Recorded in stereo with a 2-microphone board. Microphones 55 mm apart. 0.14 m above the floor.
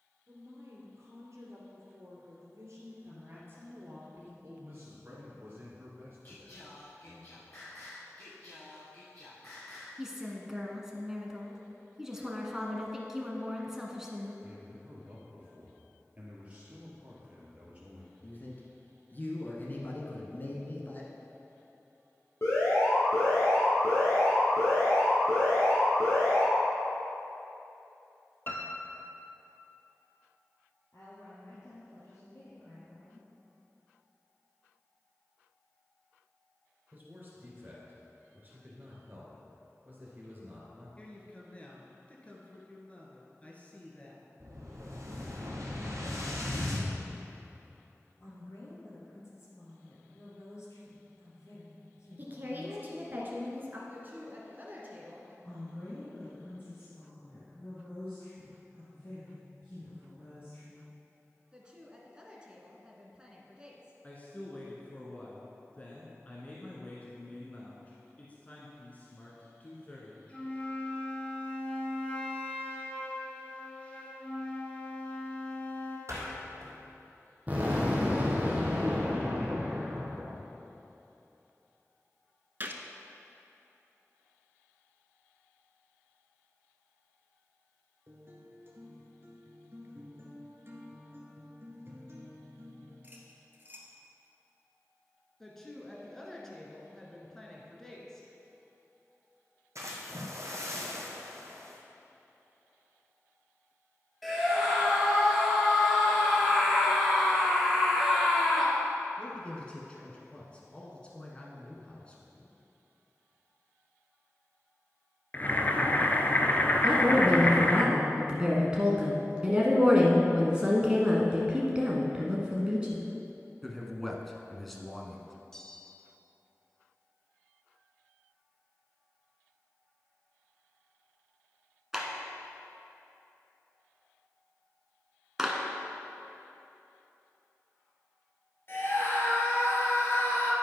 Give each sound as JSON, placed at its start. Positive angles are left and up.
{"t": 0.3, "sound": "a woman speaking", "side_deg": -60, "distance_m": 2.5}
{"t": 3.0, "sound": "a woman speaking", "side_deg": -40, "distance_m": 3.0}
{"t": 4.4, "sound": "a man speaking", "side_deg": -35, "distance_m": 1.7}
{"t": 6.2, "sound": "singing", "side_deg": 35, "distance_m": 3.0}
{"t": 10.0, "sound": "a woman speaking", "side_deg": -10, "distance_m": 1.1}
{"t": 14.4, "sound": "a man speaking", "side_deg": -25, "distance_m": 2.5}
{"t": 18.2, "sound": "a man speaking", "side_deg": 35, "distance_m": 1.3}
{"t": 22.4, "sound": "an alarm", "side_deg": 50, "distance_m": 3.0}
{"t": 28.5, "sound": "a piano", "side_deg": 45, "distance_m": 1.1}
{"t": 30.9, "sound": "a woman speaking", "side_deg": 65, "distance_m": 2.5}
{"t": 36.9, "sound": "a man speaking", "side_deg": -35, "distance_m": 2.5}
{"t": 41.0, "sound": "a man speaking", "side_deg": 25, "distance_m": 1.8}
{"t": 44.4, "sound": "an explosion", "side_deg": -70, "distance_m": 2.0}
{"t": 48.2, "sound": "a woman speaking", "side_deg": 60, "distance_m": 3.0}
{"t": 52.2, "sound": "a woman speaking", "side_deg": -35, "distance_m": 1.8}
{"t": 53.9, "sound": "a woman speaking", "side_deg": -35, "distance_m": 1.7}
{"t": 55.4, "sound": "a woman speaking", "side_deg": 45, "distance_m": 2.5}
{"t": 61.5, "sound": "a woman speaking", "side_deg": -15, "distance_m": 1.5}
{"t": 64.0, "sound": "a man speaking", "side_deg": 30, "distance_m": 1.3}
{"t": 70.3, "sound": "a flute", "side_deg": 20, "distance_m": 1.9}
{"t": 76.1, "sound": "a door slam", "side_deg": -55, "distance_m": 3.0}
{"t": 77.5, "sound": "an explosion", "side_deg": -30, "distance_m": 1.8}
{"t": 82.6, "sound": "a gunshot", "side_deg": -40, "distance_m": 0.7}
{"t": 88.1, "sound": "a guitar", "side_deg": -45, "distance_m": 1.5}
{"t": 93.0, "sound": "cutlery clinking", "side_deg": -40, "distance_m": 1.3}
{"t": 95.4, "sound": "a woman speaking", "side_deg": 5, "distance_m": 1.5}
{"t": 99.8, "sound": "a splash", "side_deg": -60, "distance_m": 1.7}
{"t": 104.2, "sound": "a scream", "side_deg": -5, "distance_m": 2.5}
{"t": 109.2, "sound": "a man speaking", "side_deg": 20, "distance_m": 1.3}
{"t": 115.3, "sound": "boiling", "side_deg": 35, "distance_m": 0.7}
{"t": 116.8, "sound": "a woman speaking", "side_deg": -20, "distance_m": 1.0}
{"t": 123.6, "sound": "a man speaking", "side_deg": 5, "distance_m": 1.1}
{"t": 125.5, "sound": "a bell", "side_deg": 10, "distance_m": 0.7}
{"t": 131.9, "sound": "a clap", "side_deg": -10, "distance_m": 1.1}
{"t": 138.7, "sound": "a scream", "side_deg": 45, "distance_m": 2.0}